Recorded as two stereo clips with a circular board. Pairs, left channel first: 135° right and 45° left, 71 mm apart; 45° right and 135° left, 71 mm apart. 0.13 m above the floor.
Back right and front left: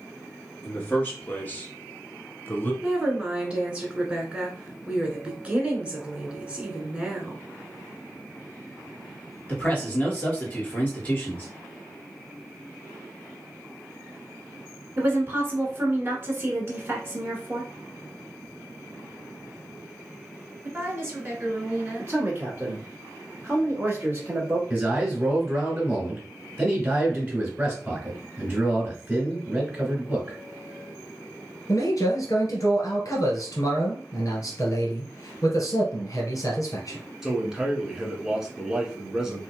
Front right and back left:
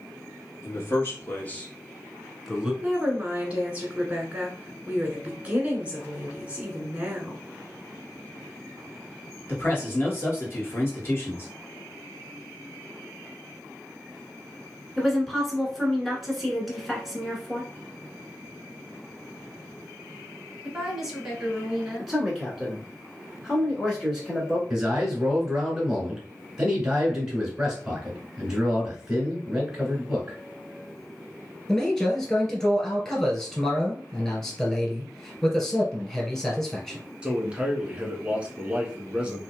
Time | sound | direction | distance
0.6 | a man speaking | 75° right | 1.5 m
2.8 | a woman speaking | 95° left | 1.3 m
9.5 | a man speaking | 80° right | 2 m
15.0 | a woman speaking | 45° left | 1.5 m
20.6 | a woman speaking | 55° left | 1.7 m
22.0 | a man speaking | 50° left | 1.4 m
24.7 | a man speaking | 70° left | 1.7 m
31.7 | a man speaking | 125° right | 1.8 m
37.2 | a man speaking | 110° left | 1.1 m